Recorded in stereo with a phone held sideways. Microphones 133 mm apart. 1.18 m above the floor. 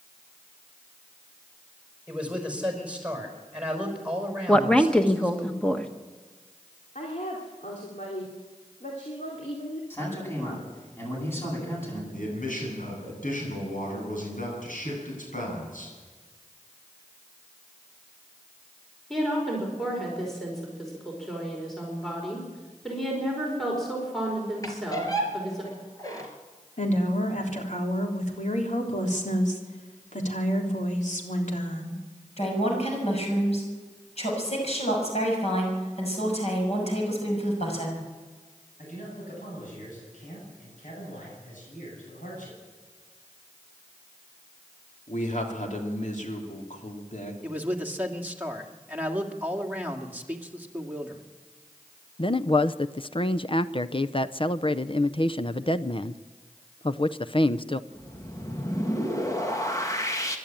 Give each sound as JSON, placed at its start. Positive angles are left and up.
{"t": 2.1, "sound": "a man speaking", "side_deg": -10, "distance_m": 5.0}
{"t": 4.5, "sound": "a woman speaking", "side_deg": 5, "distance_m": 1.4}
{"t": 7.0, "sound": "a woman speaking", "side_deg": 70, "distance_m": 2.5}
{"t": 9.9, "sound": "a man speaking", "side_deg": 20, "distance_m": 9.5}
{"t": 12.1, "sound": "a man speaking", "side_deg": 80, "distance_m": 8.5}
{"t": 19.1, "sound": "a woman speaking", "side_deg": 0, "distance_m": 5.0}
{"t": 24.6, "sound": "a squeak", "side_deg": 25, "distance_m": 3.0}
{"t": 26.8, "sound": "a woman speaking", "side_deg": 65, "distance_m": 3.5}
{"t": 32.4, "sound": "a woman speaking", "side_deg": 55, "distance_m": 6.0}
{"t": 38.8, "sound": "a man speaking", "side_deg": 80, "distance_m": 9.5}
{"t": 45.1, "sound": "a man speaking", "side_deg": 70, "distance_m": 3.0}
{"t": 47.4, "sound": "a man speaking", "side_deg": -15, "distance_m": 2.0}
{"t": 52.2, "sound": "a man speaking", "side_deg": 40, "distance_m": 0.6}
{"t": 57.9, "sound": "a whoosh", "side_deg": 25, "distance_m": 1.8}